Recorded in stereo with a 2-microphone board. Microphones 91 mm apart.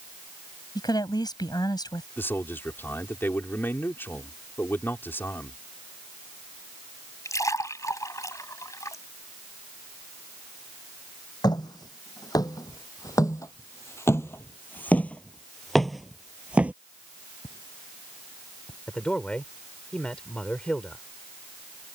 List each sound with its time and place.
0.8 s a woman speaking: 50° left (ahead or behind)
2.2 s a man speaking: 25° left (ahead or behind)
7.2 s a splash: 35° left (ahead or behind)
11.4 s footsteps: 50° left (ahead or behind); by 16.7 s 15° right (ahead or behind)
17.4 s a pop: 85° left
18.9 s a man speaking: 10° left (ahead or behind)